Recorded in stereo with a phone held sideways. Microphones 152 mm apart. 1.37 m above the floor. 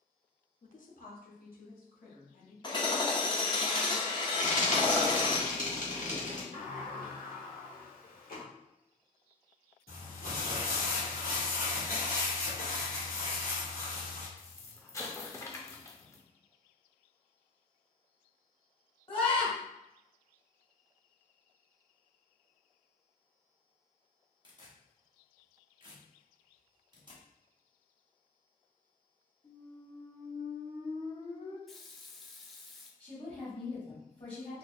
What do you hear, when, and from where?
0.6 s a woman speaking: 55° left (ahead or behind), 0.6 m; by 2.5 s 80° left, 2.5 m
2.6 s hammering: 30° left (ahead or behind), 0.8 m
4.4 s frying: 55° left (ahead or behind), 1.3 m
6.5 s a sliding door: 75° left (ahead or behind), 1.1 m
9.9 s crumpling: 75° left (ahead or behind), 2.0 m
14.4 s an explosion: 20° left (ahead or behind), 0.6 m
19.1 s a scream: 35° left (ahead or behind), 1.5 m
24.4 s tearing paper: 30° right (ahead or behind), 1.1 m
29.4 s a squeak: 55° left (ahead or behind), 1.4 m
31.7 s a running tap: centre (ahead or behind), 0.5 m
33.0 s a woman speaking: 40° left (ahead or behind), 1.6 m